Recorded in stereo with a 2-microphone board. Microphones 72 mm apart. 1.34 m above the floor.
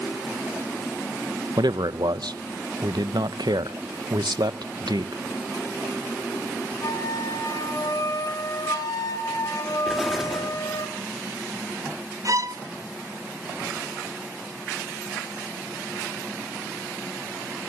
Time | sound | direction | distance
1.6 | a man speaking | 75° right (ahead or behind) | 0.9 m
6.8 | a flute | 55° left (ahead or behind) | 2.5 m
9.9 | an explosion | 5° right (ahead or behind) | 3 m
12.2 | a violin | 45° right (ahead or behind) | 0.6 m